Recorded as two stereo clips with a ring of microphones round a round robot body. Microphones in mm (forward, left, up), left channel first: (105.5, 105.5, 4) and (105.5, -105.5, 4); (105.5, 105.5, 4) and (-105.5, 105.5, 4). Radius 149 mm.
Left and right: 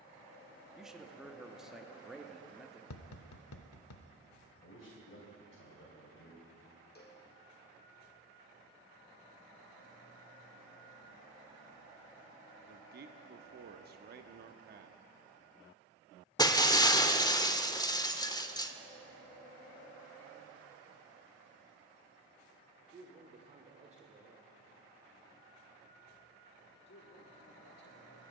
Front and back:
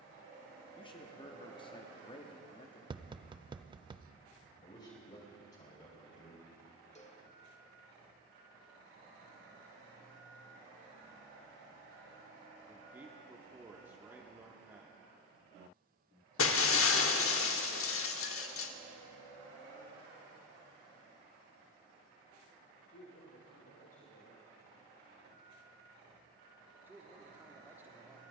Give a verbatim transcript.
You should have heard her recite Raven at the Method Man. I wish you'd let me tell that with you. The gate before us, right in our path. Do you know what kind of vegetable? Do you know what kind of vegetable?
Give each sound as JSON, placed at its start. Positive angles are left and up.
{"t": 0.8, "sound": "a man speaking", "azimuth_deg": -5, "distance_m": 0.9}
{"t": 2.9, "sound": "tapping", "azimuth_deg": 110, "distance_m": 0.6}
{"t": 4.6, "sound": "a man speaking", "azimuth_deg": 55, "distance_m": 3.0}
{"t": 7.0, "sound": "a cowbell", "azimuth_deg": 55, "distance_m": 1.4}
{"t": 12.7, "sound": "a man speaking", "azimuth_deg": -100, "distance_m": 0.7}
{"t": 16.4, "sound": "breaking glass", "azimuth_deg": 15, "distance_m": 0.9}
{"t": 22.9, "sound": "a man speaking", "azimuth_deg": -35, "distance_m": 1.4}
{"t": 26.9, "sound": "a man speaking", "azimuth_deg": 100, "distance_m": 1.4}